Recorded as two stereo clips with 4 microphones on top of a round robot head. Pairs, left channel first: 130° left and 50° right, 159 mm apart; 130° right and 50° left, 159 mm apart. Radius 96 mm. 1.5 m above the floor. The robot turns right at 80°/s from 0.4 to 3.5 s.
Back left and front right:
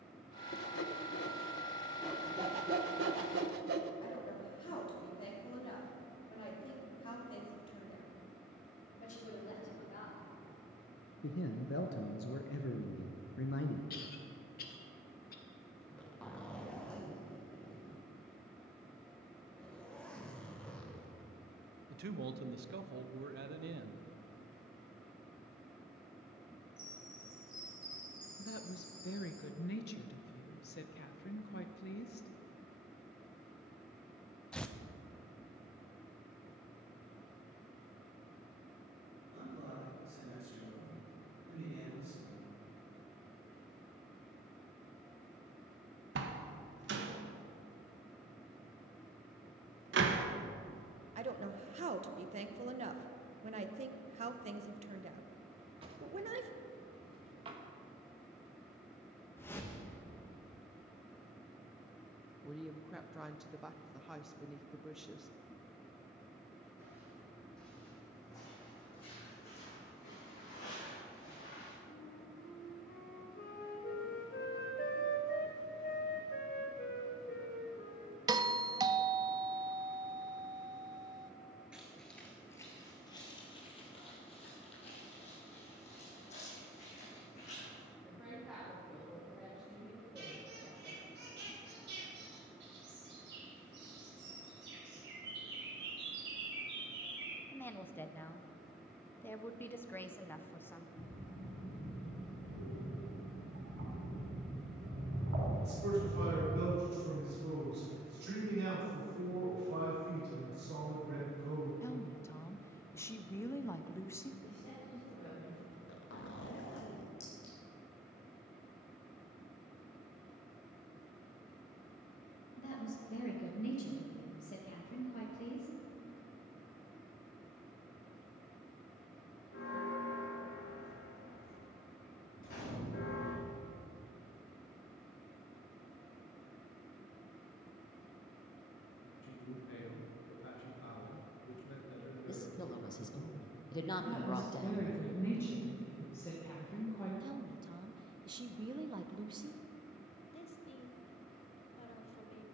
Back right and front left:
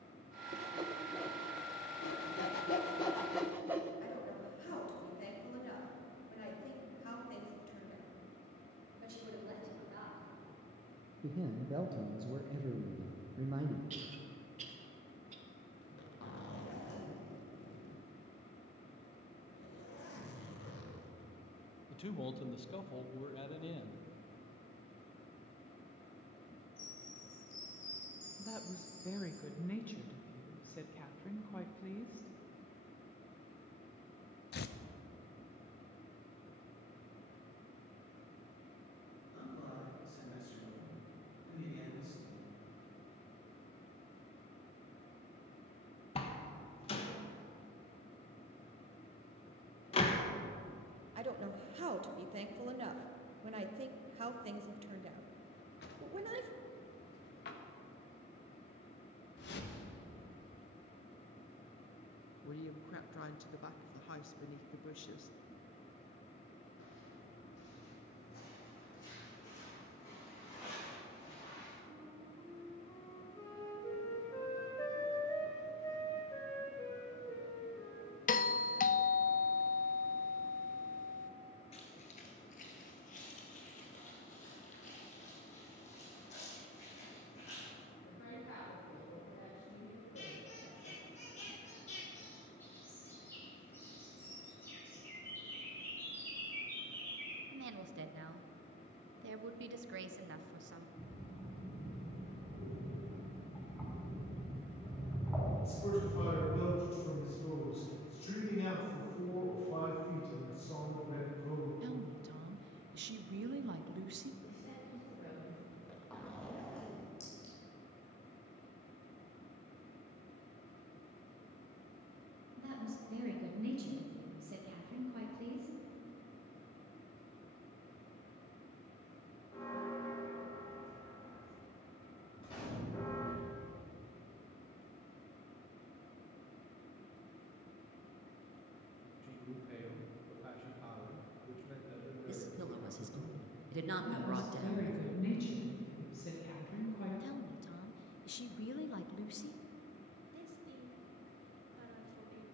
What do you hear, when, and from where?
0.5 s sawing: 95° left, 1.0 m; by 3.9 s 25° right, 1.0 m
4.0 s a woman speaking: 170° right, 3 m
9.0 s a woman speaking: 85° left, 3.5 m
11.2 s a man speaking: 115° left, 0.8 m
13.9 s a cough: 100° left, 1.9 m
15.8 s a zipper: 150° right, 1.5 m
21.9 s a man speaking: 75° right, 0.8 m
26.8 s a chime: 135° right, 5 m
28.4 s a woman speaking: 150° left, 0.7 m
34.5 s tearing paper: 145° right, 0.7 m
39.3 s a man speaking: 105° right, 4 m
46.1 s a door slam: 75° right, 1.3 m
51.1 s a woman speaking: straight ahead, 1.0 m
55.5 s a drawer: 110° right, 1.1 m
59.4 s a whoosh: 155° right, 1.3 m
62.4 s a woman speaking: 140° right, 0.6 m
66.8 s footsteps: 125° right, 3.5 m; by 71.8 s 165° left, 8 m
71.8 s a flute: 160° left, 2 m
78.3 s a doorbell: 115° right, 0.6 m
81.7 s footsteps: 135° right, 1.6 m; by 87.9 s straight behind, 6.5 m
88.0 s a woman speaking: 140° right, 3 m
90.2 s a squeak: 80° right, 5.5 m
92.6 s a bird: 50° right, 4 m
97.5 s a woman speaking: 50° left, 0.9 m
101.0 s breathing: 40° right, 6 m
105.6 s a man speaking: 75° right, 5 m
111.8 s a woman speaking: 55° left, 0.8 m
114.4 s a woman speaking: 175° right, 4 m
115.7 s a zipper: 150° left, 1.3 m
117.2 s a clink: straight behind, 4.5 m
122.6 s a woman speaking: 85° left, 1.7 m
129.5 s a bell: 155° left, 1.3 m
132.4 s a gunshot: 170° left, 6 m
139.2 s a man speaking: 140° left, 1.6 m
142.3 s a woman speaking: 65° left, 1.3 m
144.0 s a woman speaking: 155° right, 2 m
147.2 s a woman speaking: 115° right, 0.7 m
150.3 s a woman speaking: 75° left, 1.5 m